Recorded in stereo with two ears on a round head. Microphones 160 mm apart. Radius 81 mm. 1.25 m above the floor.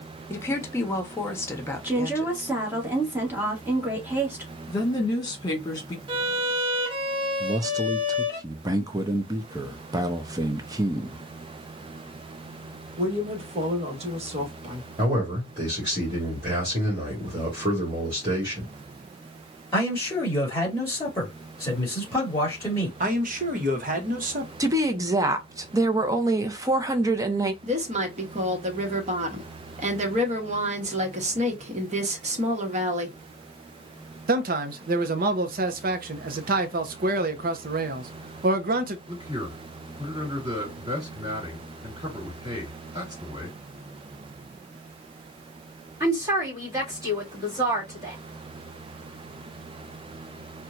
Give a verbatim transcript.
It appeared to be well forested about the Ginger edges. Was saddled and sent off in great haste. Then the newspapers be... Lustily took he banquet and beaker, battle-famed keen. William had fallen onto a soft bank. However, they succeeded in passing the night without further molestation. I am sure you have had no supper, said Missus Pugwash to me. I am sure you have had no supper. To be exact, there were only four hundred ninety... This might be called the river bottom, and the river winds like a snake in this smaller valley. Sometimes there was a mumble of satisfaction as the tie fell squarely across the rails, or a grunt of... Look here, put it under the best matting and cover it with hay. That's the way. I'm sorry we vexed you at the bazaar today.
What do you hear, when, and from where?
0.3 s a woman speaking: 15° left (ahead or behind), 1.0 m
1.8 s a woman speaking: 10° right (ahead or behind), 1.3 m
4.7 s a woman speaking: 20° left (ahead or behind), 1.6 m
6.1 s a violin: 30° right (ahead or behind), 0.8 m
7.4 s a man speaking: 20° right (ahead or behind), 0.6 m
13.0 s a woman speaking: 35° right (ahead or behind), 1.3 m
15.0 s a man speaking: 25° right (ahead or behind), 1.8 m
19.7 s a man speaking: 15° left (ahead or behind), 2.5 m
23.0 s a man speaking: 50° right (ahead or behind), 1.0 m
24.6 s a woman speaking: 20° right (ahead or behind), 0.7 m
27.6 s a woman speaking: 40° right (ahead or behind), 1.1 m
34.3 s a man speaking: 55° right (ahead or behind), 0.7 m
39.1 s a man speaking: 25° right (ahead or behind), 2.5 m
46.0 s a woman speaking: 20° right (ahead or behind), 2.5 m